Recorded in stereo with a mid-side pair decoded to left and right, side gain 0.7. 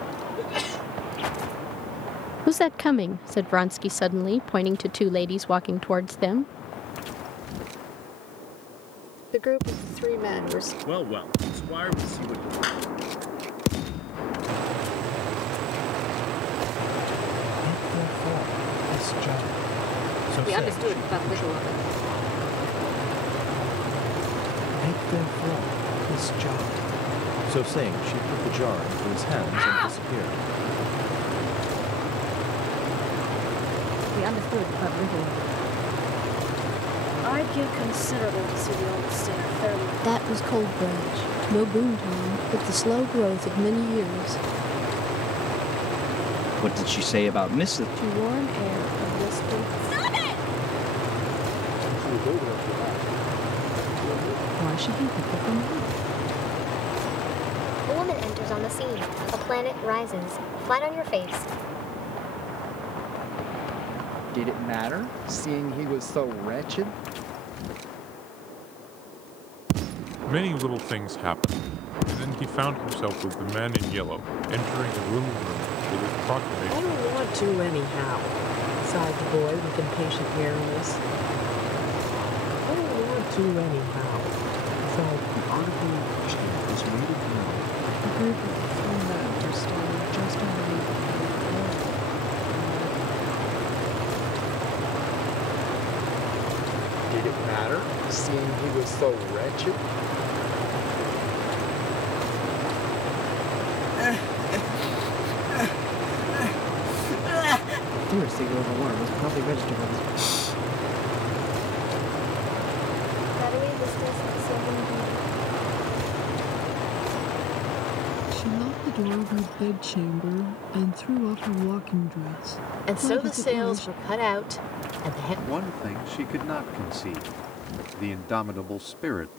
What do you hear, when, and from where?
0.4 s a sneeze: 20° left
2.5 s a woman speaking: 30° left
9.3 s a woman speaking: 70° left
10.9 s a man speaking: 65° left
12.6 s a clap: 60° left
17.6 s a man speaking: 70° left
20.4 s a woman speaking: 25° left
24.8 s a man speaking: 40° left
29.5 s a shout: 35° left
34.1 s a woman speaking: 50° right
37.2 s a woman speaking: 25° left
40.0 s a woman speaking: 5° left
46.6 s a man speaking: 25° left
48.0 s a woman speaking: 40° left
49.8 s a shout: 35° left
51.9 s a man speaking: 45° left
54.6 s a woman speaking: 15° right
57.9 s a woman speaking: 30° left
64.3 s a woman speaking: 50° right
70.3 s a man speaking: 20° right
76.7 s a woman speaking: 35° left
82.6 s a woman speaking: 60° left
85.3 s a man speaking: 70° left
88.0 s a woman speaking: 35° left
97.1 s a woman speaking: 50° left
104.0 s crying: 15° left
107.9 s a man speaking: 5° left
110.2 s breathing: 45° left
113.4 s a woman speaking: 65° left
118.3 s a woman speaking: 60° left
122.9 s a woman speaking: 25° left
125.5 s a man speaking: 20° left